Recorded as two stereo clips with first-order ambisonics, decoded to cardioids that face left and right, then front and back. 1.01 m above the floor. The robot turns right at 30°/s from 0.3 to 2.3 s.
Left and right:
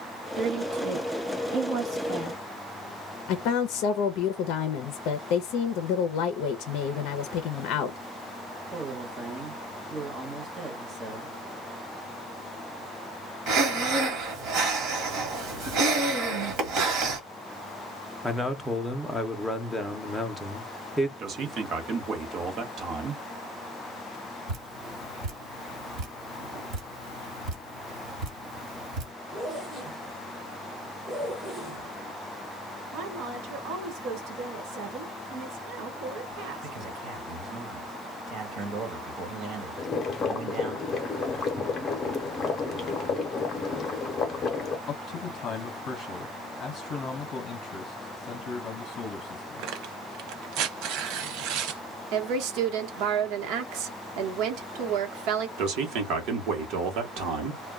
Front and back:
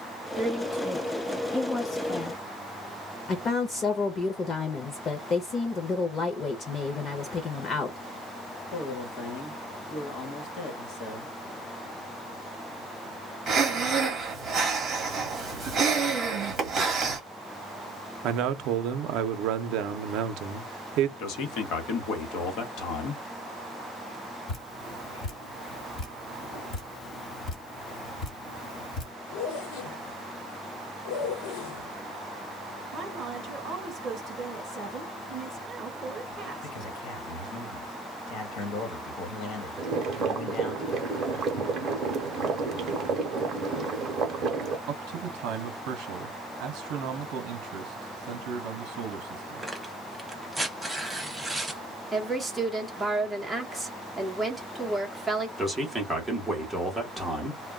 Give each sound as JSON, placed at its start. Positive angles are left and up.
{"t": 0.3, "sound": "a woman speaking", "azimuth_deg": -100, "distance_m": 0.9}
{"t": 3.3, "sound": "a woman speaking", "azimuth_deg": 60, "distance_m": 0.6}
{"t": 8.7, "sound": "a man speaking", "azimuth_deg": -20, "distance_m": 1.1}
{"t": 13.5, "sound": "breathing", "azimuth_deg": -120, "distance_m": 1.2}
{"t": 18.2, "sound": "a man speaking", "azimuth_deg": 180, "distance_m": 0.6}
{"t": 21.2, "sound": "a man speaking", "azimuth_deg": -35, "distance_m": 1.0}
{"t": 24.5, "sound": "dripping", "azimuth_deg": -55, "distance_m": 1.4}
{"t": 29.3, "sound": "a zipper", "azimuth_deg": 0, "distance_m": 1.0}
{"t": 32.9, "sound": "a woman speaking", "azimuth_deg": -115, "distance_m": 1.4}
{"t": 36.6, "sound": "a man speaking", "azimuth_deg": -45, "distance_m": 1.6}
{"t": 39.8, "sound": "boiling", "azimuth_deg": 135, "distance_m": 0.8}
{"t": 44.9, "sound": "a man speaking", "azimuth_deg": 145, "distance_m": 0.9}
{"t": 49.6, "sound": "tearing paper", "azimuth_deg": -90, "distance_m": 0.6}
{"t": 52.1, "sound": "a woman speaking", "azimuth_deg": -90, "distance_m": 0.9}
{"t": 55.6, "sound": "a man speaking", "azimuth_deg": -95, "distance_m": 1.0}